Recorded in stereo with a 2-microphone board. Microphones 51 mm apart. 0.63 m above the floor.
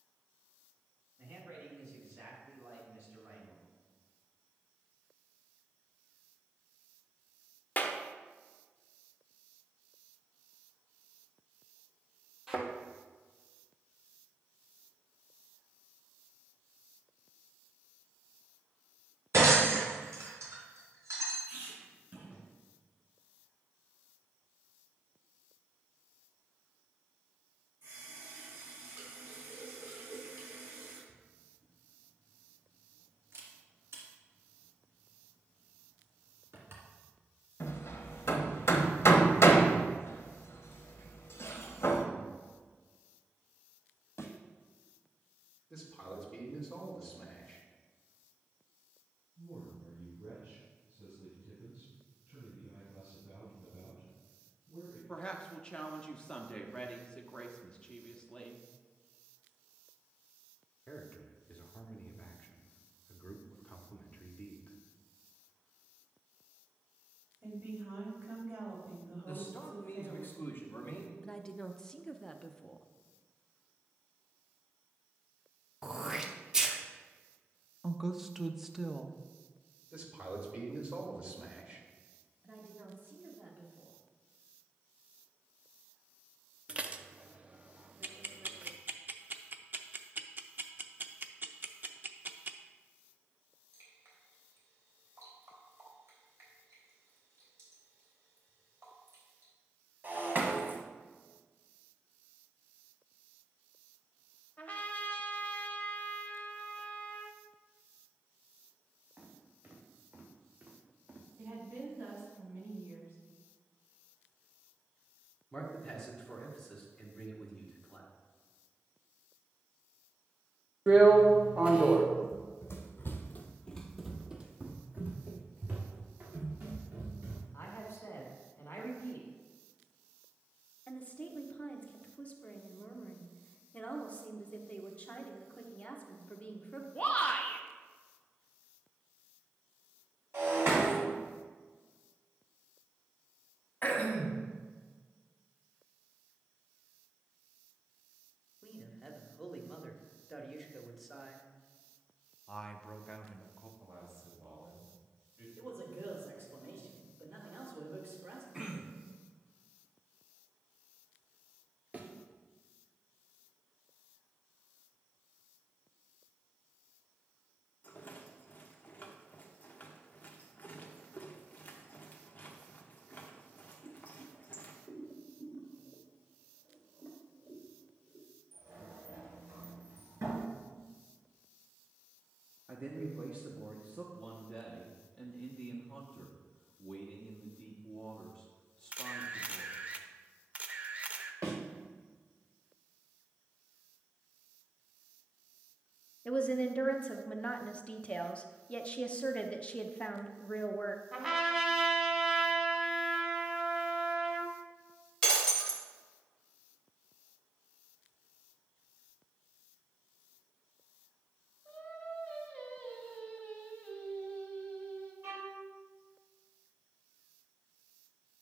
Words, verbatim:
The handwriting is exactly like Mister Rhino. This pilot's beating us all to smash. Mortimer, you wretch, says Lady Tippins, turning the eyeglass about and about. Where Perhaps we'll challenge you someday, Reddy, said Grace mischievously. Character is a harmony of action, a group of complementary beings. And behind come galloping the hosts. The stark means of exclusion, Mermaid. But I did not think of that before. Uncle stood still. This pilot's beating us all to smash. But I did not think of that before. It had been thus for many years. Mark the passage for emphasis and bring it with you to clap. Drill on door. I have said, and I repeat. And the stately pines kept whispering and murmuring. It almost seemed as if they were chiding the clicking aspens for being frivolous. Why? Daryushka would sigh. I broke out in a coppola, said Wallen. It was a girl's exclamation, but nothing else would have expressed it. I then replaced the board. One day, an Indian hunter, wading in the deep waters, spied the board. It was an endurance of monotonous details, yet she asserted that she had found real work.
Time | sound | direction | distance
1.2 | a man speaking | 70° right (ahead or behind) | 3.5 m
7.8 | a clap | 35° left (ahead or behind) | 0.9 m
12.5 | a thud | 10° right (ahead or behind) | 1.8 m
19.3 | breaking glass | 90° right | 3 m
21.5 | a squeak | 35° right (ahead or behind) | 3 m
27.8 | a running tap | 55° right (ahead or behind) | 3.5 m
31.1 | a camera shutter | 65° right (ahead or behind) | 2 m
37.6 | hammering | 70° left (ahead or behind) | 1.1 m
44.2 | a thud | 70° left (ahead or behind) | 1.6 m
45.7 | a man speaking | centre (ahead or behind) | 2 m
49.4 | a man speaking | 45° right (ahead or behind) | 3.5 m
55.1 | a woman speaking | 20° left (ahead or behind) | 1.0 m
60.9 | a man speaking | 30° left (ahead or behind) | 1.0 m
67.4 | a woman speaking | 55° right (ahead or behind) | 3 m
69.3 | a man speaking | 50° left (ahead or behind) | 1.3 m
71.2 | a woman speaking | 15° left (ahead or behind) | 0.6 m
75.8 | throat clearing | 10° right (ahead or behind) | 0.9 m
77.8 | a woman speaking | 5° right (ahead or behind) | 0.6 m
79.9 | a man speaking | 40° right (ahead or behind) | 2.5 m
82.4 | a woman speaking | 40° right (ahead or behind) | 1.5 m
86.7 | dishes clattering | 25° right (ahead or behind) | 0.5 m
88.0 | ticking | 45° right (ahead or behind) | 0.6 m
93.7 | dripping | 70° right (ahead or behind) | 3.5 m
100.0 | breaking glass | 45° right (ahead or behind) | 1.4 m
104.6 | a trumpet | 35° left (ahead or behind) | 1.0 m
109.2 | footsteps | 45° right (ahead or behind) | 3.5 m
111.4 | a woman speaking | 65° right (ahead or behind) | 4 m
115.5 | a man speaking | 10° left (ahead or behind) | 1.7 m
120.9 | a drill | 25° right (ahead or behind) | 1.2 m
122.2 | running footsteps | 70° left (ahead or behind) | 1.6 m
127.5 | a man speaking | 65° left (ahead or behind) | 2.0 m
130.9 | a woman speaking | 30° left (ahead or behind) | 1.1 m
136.9 | a shout | 30° left (ahead or behind) | 0.8 m
140.3 | breaking glass | 60° right (ahead or behind) | 3 m
143.8 | throat clearing | 35° left (ahead or behind) | 1.5 m
148.6 | a man speaking | centre (ahead or behind) | 1.1 m
152.5 | a man speaking | 15° left (ahead or behind) | 0.7 m
153.8 | a man speaking | 65° right (ahead or behind) | 3 m
155.6 | a man speaking | 60° right (ahead or behind) | 2.5 m
158.5 | throat clearing | 20° right (ahead or behind) | 1.2 m
161.9 | a thud | 30° right (ahead or behind) | 1.8 m
167.8 | a rattle | 35° left (ahead or behind) | 1.1 m
173.8 | boiling | 5° left (ahead or behind) | 2.5 m
178.5 | a sliding door | 90° right | 3.5 m
182.7 | a man speaking | 30° right (ahead or behind) | 0.9 m
184.1 | a man speaking | 5° left (ahead or behind) | 1.1 m
188.9 | a camera shutter | 30° right (ahead or behind) | 0.6 m
191.4 | a thud | 80° right | 3.5 m
196.2 | a woman speaking | 30° left (ahead or behind) | 0.6 m
201.1 | a trumpet | 15° right (ahead or behind) | 1.5 m
205.2 | breaking glass | 15° left (ahead or behind) | 1.6 m
211.7 | singing | 25° left (ahead or behind) | 1.8 m
215.2 | a violin | 65° right (ahead or behind) | 2.5 m